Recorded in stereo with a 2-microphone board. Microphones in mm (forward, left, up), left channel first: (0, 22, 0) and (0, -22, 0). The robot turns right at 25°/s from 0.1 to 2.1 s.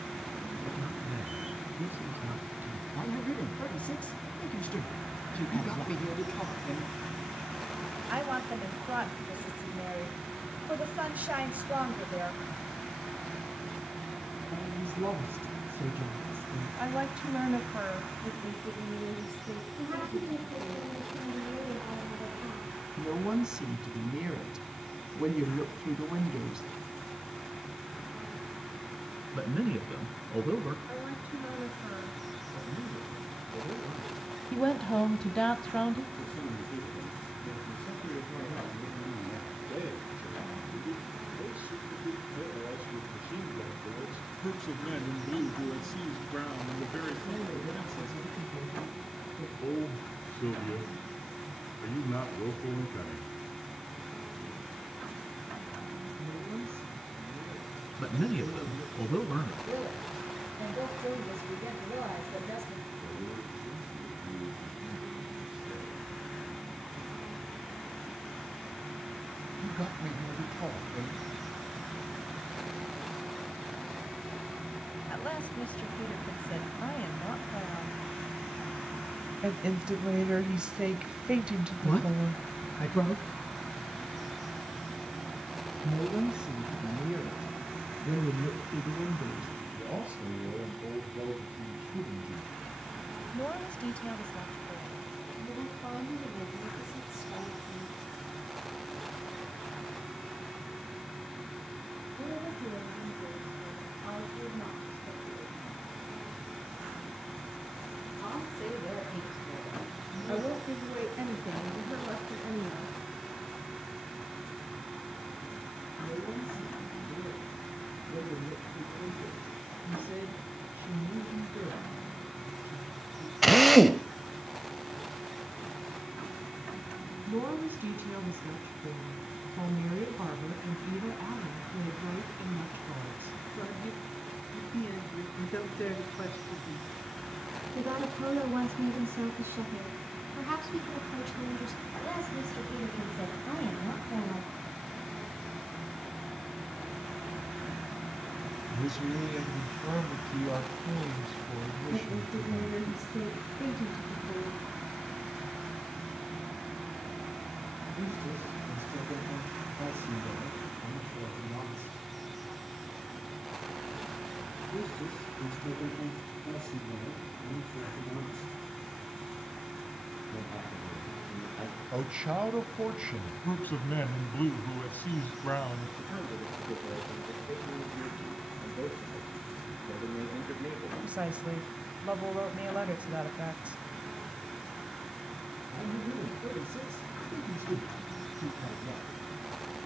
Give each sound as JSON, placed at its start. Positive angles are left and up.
{"t": 0.6, "sound": "a man speaking", "azimuth_deg": -160, "distance_m": 2.0}
{"t": 3.0, "sound": "a man speaking", "side_deg": 30, "distance_m": 2.0}
{"t": 5.5, "sound": "a man speaking", "side_deg": 20, "distance_m": 3.0}
{"t": 8.1, "sound": "a woman speaking", "side_deg": -35, "distance_m": 1.8}
{"t": 14.5, "sound": "a man speaking", "side_deg": -55, "distance_m": 3.0}
{"t": 16.8, "sound": "a woman speaking", "side_deg": -25, "distance_m": 1.6}
{"t": 18.2, "sound": "a woman speaking", "side_deg": -65, "distance_m": 6.0}
{"t": 19.8, "sound": "a woman speaking", "side_deg": -75, "distance_m": 4.0}
{"t": 23.0, "sound": "a woman speaking", "side_deg": -15, "distance_m": 2.0}
{"t": 29.3, "sound": "a man speaking", "side_deg": -25, "distance_m": 3.5}
{"t": 30.9, "sound": "a woman speaking", "side_deg": -35, "distance_m": 4.5}
{"t": 32.5, "sound": "a man speaking", "side_deg": -60, "distance_m": 3.5}
{"t": 34.5, "sound": "a woman speaking", "side_deg": 15, "distance_m": 1.3}
{"t": 36.1, "sound": "a man speaking", "side_deg": 30, "distance_m": 6.5}
{"t": 39.7, "sound": "a man speaking", "side_deg": -35, "distance_m": 5.0}
{"t": 44.4, "sound": "a man speaking", "side_deg": 0, "distance_m": 4.5}
{"t": 47.2, "sound": "a woman speaking", "side_deg": -15, "distance_m": 5.0}
{"t": 49.6, "sound": "a man speaking", "side_deg": 35, "distance_m": 2.5}
{"t": 56.2, "sound": "a woman speaking", "side_deg": -70, "distance_m": 2.5}
{"t": 58.0, "sound": "a man speaking", "side_deg": 15, "distance_m": 2.5}
{"t": 59.6, "sound": "a woman speaking", "side_deg": -75, "distance_m": 5.0}
{"t": 63.0, "sound": "a man speaking", "side_deg": -25, "distance_m": 4.5}
{"t": 69.6, "sound": "a man speaking", "side_deg": -15, "distance_m": 1.2}
{"t": 75.1, "sound": "a woman speaking", "side_deg": 35, "distance_m": 1.4}
{"t": 79.4, "sound": "a woman speaking", "side_deg": -20, "distance_m": 1.2}
{"t": 81.8, "sound": "a man speaking", "side_deg": 25, "distance_m": 2.5}
{"t": 85.8, "sound": "a woman speaking", "side_deg": -20, "distance_m": 3.5}
{"t": 89.7, "sound": "a man speaking", "side_deg": -30, "distance_m": 5.5}
{"t": 93.3, "sound": "a woman speaking", "side_deg": 30, "distance_m": 1.3}
{"t": 95.4, "sound": "a woman speaking", "side_deg": -10, "distance_m": 8.5}
{"t": 102.2, "sound": "a woman speaking", "side_deg": -55, "distance_m": 8.5}
{"t": 108.2, "sound": "a woman speaking", "side_deg": -5, "distance_m": 7.0}
{"t": 110.3, "sound": "a woman speaking", "side_deg": -50, "distance_m": 5.0}
{"t": 116.0, "sound": "a woman speaking", "side_deg": -60, "distance_m": 6.0}
{"t": 119.8, "sound": "a woman speaking", "side_deg": -45, "distance_m": 4.0}
{"t": 123.4, "sound": "a drill", "side_deg": 0, "distance_m": 0.9}
{"t": 127.3, "sound": "a woman speaking", "side_deg": -50, "distance_m": 3.5}
{"t": 133.6, "sound": "a man speaking", "side_deg": 40, "distance_m": 2.5}
{"t": 137.8, "sound": "a woman speaking", "side_deg": -65, "distance_m": 3.0}
{"t": 140.4, "sound": "a woman speaking", "side_deg": 0, "distance_m": 3.0}
{"t": 141.9, "sound": "a woman speaking", "side_deg": 20, "distance_m": 7.5}
{"t": 148.7, "sound": "a man speaking", "side_deg": -5, "distance_m": 1.3}
{"t": 151.9, "sound": "a woman speaking", "side_deg": 0, "distance_m": 3.5}
{"t": 157.9, "sound": "a man speaking", "side_deg": -65, "distance_m": 7.0}
{"t": 164.7, "sound": "a man speaking", "side_deg": 20, "distance_m": 9.5}
{"t": 170.3, "sound": "a man speaking", "side_deg": -25, "distance_m": 9.5}
{"t": 171.9, "sound": "a man speaking", "side_deg": -20, "distance_m": 1.0}
{"t": 173.4, "sound": "a man speaking", "side_deg": 45, "distance_m": 1.7}
{"t": 176.0, "sound": "a man speaking", "side_deg": -25, "distance_m": 4.5}
{"t": 181.0, "sound": "a woman speaking", "side_deg": -30, "distance_m": 1.1}
{"t": 185.7, "sound": "a man speaking", "side_deg": -75, "distance_m": 4.0}